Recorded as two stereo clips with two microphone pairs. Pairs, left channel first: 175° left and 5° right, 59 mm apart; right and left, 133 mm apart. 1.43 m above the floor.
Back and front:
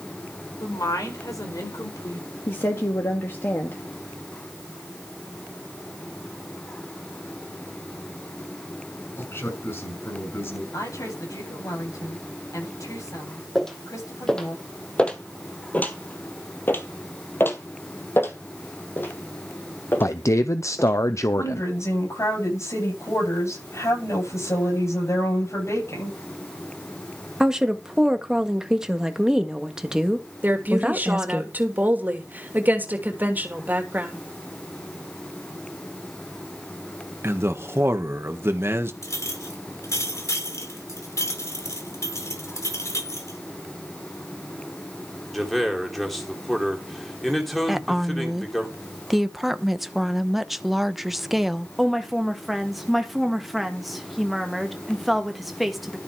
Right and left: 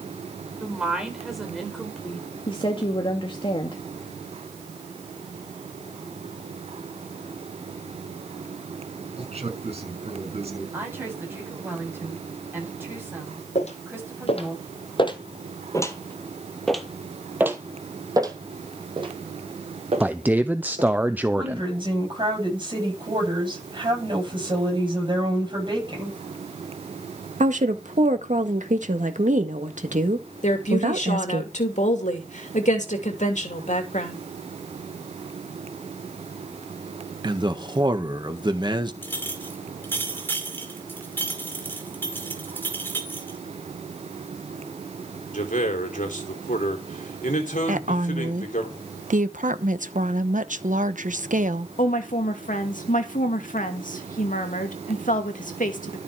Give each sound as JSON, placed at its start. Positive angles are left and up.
{"t": 0.6, "sound": "a woman speaking", "azimuth_deg": 175, "distance_m": 4.5}
{"t": 2.5, "sound": "a woman speaking", "azimuth_deg": -140, "distance_m": 1.9}
{"t": 9.2, "sound": "a man speaking", "azimuth_deg": 130, "distance_m": 6.5}
{"t": 10.7, "sound": "a woman speaking", "azimuth_deg": 165, "distance_m": 9.5}
{"t": 13.6, "sound": "footsteps", "azimuth_deg": -105, "distance_m": 3.0}
{"t": 20.0, "sound": "a man speaking", "azimuth_deg": 165, "distance_m": 0.6}
{"t": 21.4, "sound": "a woman speaking", "azimuth_deg": 145, "distance_m": 9.5}
{"t": 27.4, "sound": "a woman speaking", "azimuth_deg": 75, "distance_m": 1.7}
{"t": 30.4, "sound": "a woman speaking", "azimuth_deg": -65, "distance_m": 2.5}
{"t": 37.2, "sound": "a man speaking", "azimuth_deg": 35, "distance_m": 1.6}
{"t": 39.0, "sound": "a clink", "azimuth_deg": -165, "distance_m": 2.5}
{"t": 45.3, "sound": "a man speaking", "azimuth_deg": -100, "distance_m": 3.0}
{"t": 47.7, "sound": "a woman speaking", "azimuth_deg": 80, "distance_m": 1.0}
{"t": 51.8, "sound": "a woman speaking", "azimuth_deg": -95, "distance_m": 2.0}